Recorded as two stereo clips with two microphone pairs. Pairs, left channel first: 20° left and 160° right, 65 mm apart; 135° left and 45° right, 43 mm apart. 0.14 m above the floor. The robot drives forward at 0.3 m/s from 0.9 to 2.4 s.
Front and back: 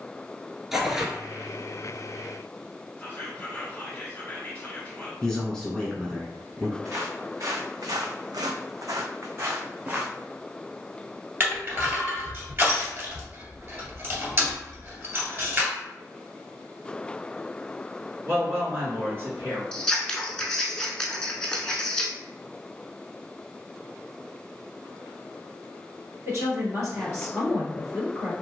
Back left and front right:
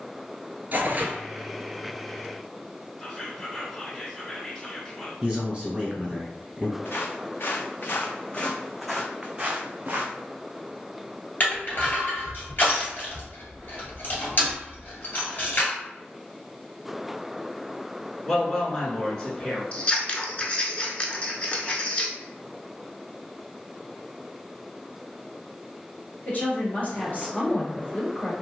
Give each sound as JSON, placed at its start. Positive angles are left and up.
{"t": 0.7, "sound": "tearing paper", "azimuth_deg": -75, "distance_m": 0.5}
{"t": 3.0, "sound": "whispering", "azimuth_deg": 60, "distance_m": 1.1}
{"t": 5.2, "sound": "a man speaking", "azimuth_deg": -55, "distance_m": 1.3}
{"t": 6.8, "sound": "footsteps", "azimuth_deg": 155, "distance_m": 1.0}
{"t": 11.4, "sound": "crushing", "azimuth_deg": 155, "distance_m": 1.8}
{"t": 18.2, "sound": "a woman speaking", "azimuth_deg": -160, "distance_m": 1.3}
{"t": 19.7, "sound": "scissors", "azimuth_deg": 90, "distance_m": 0.7}
{"t": 26.2, "sound": "a woman speaking", "azimuth_deg": 170, "distance_m": 1.7}